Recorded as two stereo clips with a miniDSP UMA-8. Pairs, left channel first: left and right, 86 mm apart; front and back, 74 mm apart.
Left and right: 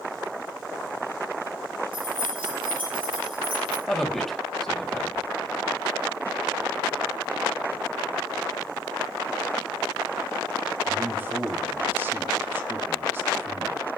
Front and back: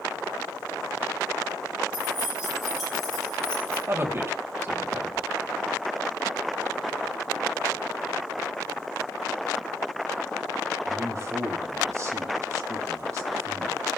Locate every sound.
1.9 s keys jangling: 100° right, 6 m; by 3.8 s 75° right, 6 m
3.9 s a man speaking: 175° left, 1.8 m
10.8 s a man speaking: 150° right, 2.5 m